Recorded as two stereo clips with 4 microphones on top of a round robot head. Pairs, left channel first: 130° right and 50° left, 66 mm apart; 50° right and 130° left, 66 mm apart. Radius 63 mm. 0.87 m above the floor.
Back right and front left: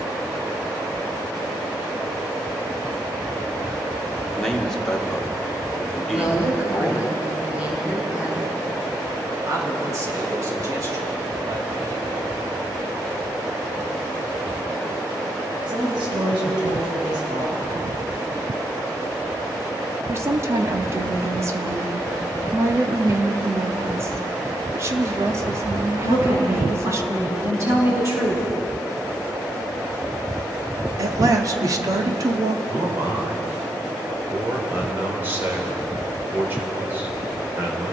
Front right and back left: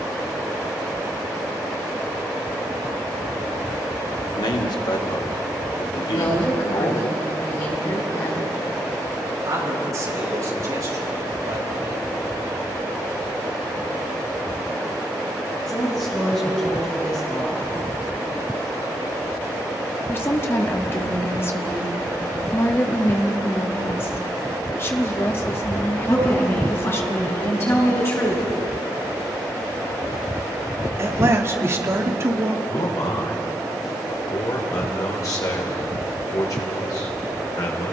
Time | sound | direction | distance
4.3 | a man speaking | 45° right | 1.9 m
6.1 | a woman speaking | 20° right | 6.5 m
9.5 | a man speaking | 90° left | 6 m
15.7 | a woman speaking | 35° left | 5 m
20.1 | a woman speaking | 5° left | 1.9 m
26.0 | a woman speaking | 5° left | 9.5 m
31.0 | a man speaking | 85° left | 2.5 m
32.7 | a man speaking | 10° right | 3.5 m